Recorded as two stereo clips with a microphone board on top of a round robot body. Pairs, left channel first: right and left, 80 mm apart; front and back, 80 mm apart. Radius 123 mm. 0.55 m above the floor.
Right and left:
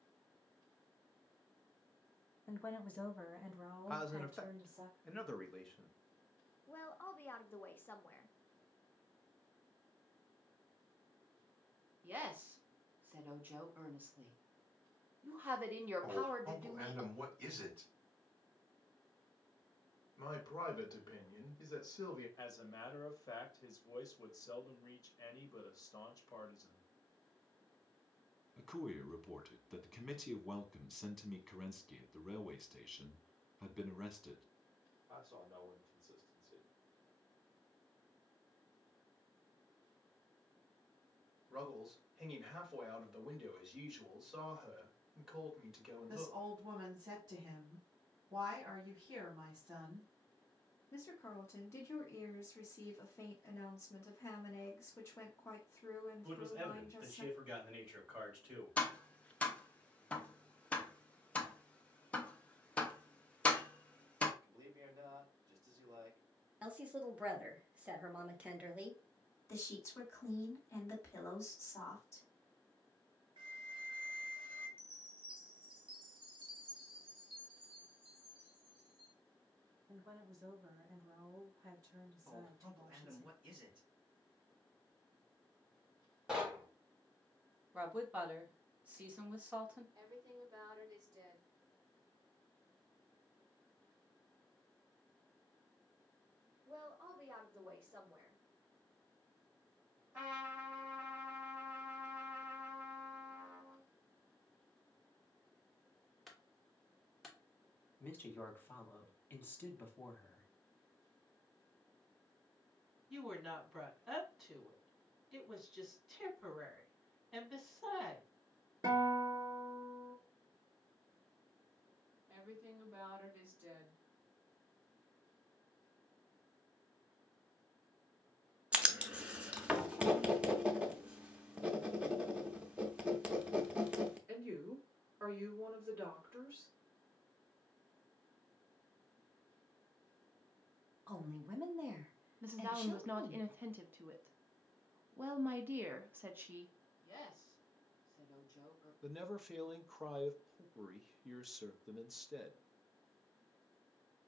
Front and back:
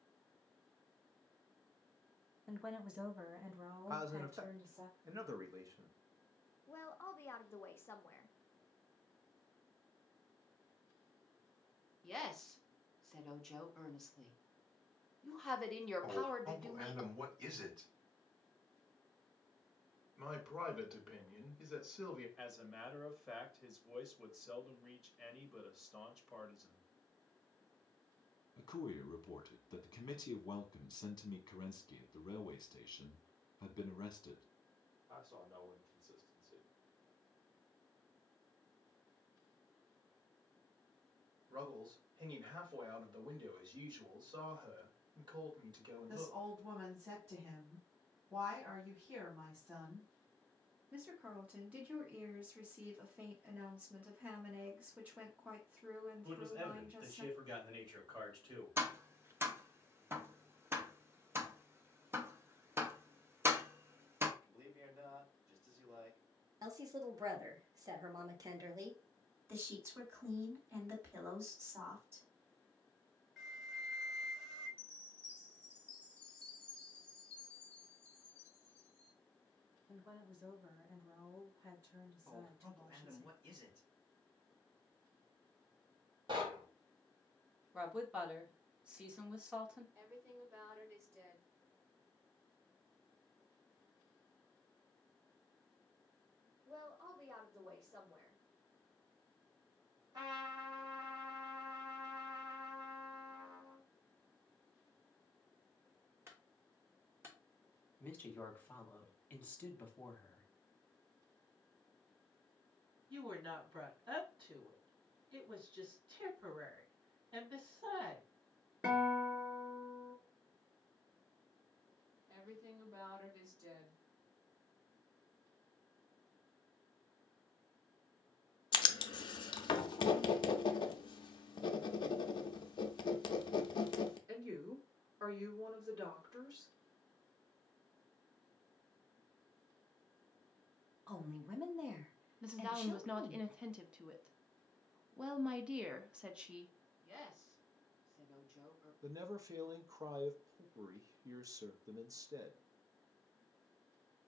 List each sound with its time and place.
2.5 s a woman speaking: 90° right, 0.9 m; by 4.9 s 140° left, 1.4 m
3.9 s a man speaking: 170° right, 0.9 m
6.7 s a woman speaking: 40° right, 0.7 m
12.0 s a woman speaking: 75° left, 0.9 m
16.0 s a man speaking: 150° left, 2.5 m
20.2 s a man speaking: 105° right, 1.6 m
22.4 s a man speaking: 100° right, 1.2 m
28.6 s a man speaking: straight ahead, 1.2 m
35.1 s a man speaking: 140° left, 2.5 m
41.5 s a man speaking: 170° left, 2 m
46.1 s a woman speaking: 120° left, 2 m
50.9 s a woman speaking: 120° right, 0.9 m
56.2 s a man speaking: 160° left, 3 m
58.8 s tapping: 150° right, 0.8 m
64.4 s a man speaking: 130° left, 2 m
66.6 s a woman speaking: 160° left, 1.1 m
69.5 s a woman speaking: 130° right, 1.8 m
73.4 s a flute: 90° left, 0.7 m
74.8 s a chime: 75° left, 0.5 m
79.9 s a woman speaking: 130° left, 3 m
82.2 s a man speaking: 160° left, 3 m
86.3 s knocking: 170° left, 1.1 m
87.7 s a woman speaking: 125° left, 1.2 m
90.0 s a woman speaking: 125° left, 1.7 m
96.7 s a woman speaking: 150° left, 2.5 m
100.1 s a trumpet: 155° left, 3 m
106.3 s a clunk: straight behind, 1.3 m
108.0 s a woman speaking: 50° right, 1.2 m
113.1 s a woman speaking: 175° left, 2 m
118.8 s a guitar: 115° left, 2 m
122.3 s a woman speaking: 150° left, 1.8 m
128.7 s writing: 15° left, 0.5 m
134.3 s a woman speaking: 150° left, 2.5 m
141.1 s a woman speaking: 125° left, 0.9 m
142.4 s a woman speaking: 115° left, 0.8 m
147.0 s a woman speaking: 110° right, 1.7 m
149.0 s a man speaking: 175° left, 0.7 m